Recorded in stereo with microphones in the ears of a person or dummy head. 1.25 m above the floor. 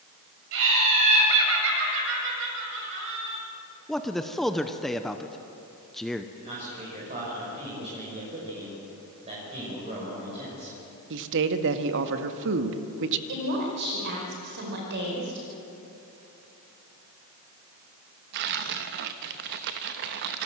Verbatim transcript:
What do the soldiers say about it? Jeer. Must be your father Pings may be afflicted. That Ping will grow more intense. He stated that he offered her food, which... In what? She asked, somewhat dazed.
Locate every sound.
0.5 s laughter: 70° right (ahead or behind), 7.5 m
3.9 s a man speaking: 5° left (ahead or behind), 0.6 m
6.3 s a man speaking: 30° right (ahead or behind), 5.5 m
11.1 s a woman speaking: 65° right (ahead or behind), 1.4 m
13.3 s a woman speaking: 60° right (ahead or behind), 4.5 m
18.3 s tearing paper: 55° right (ahead or behind), 0.8 m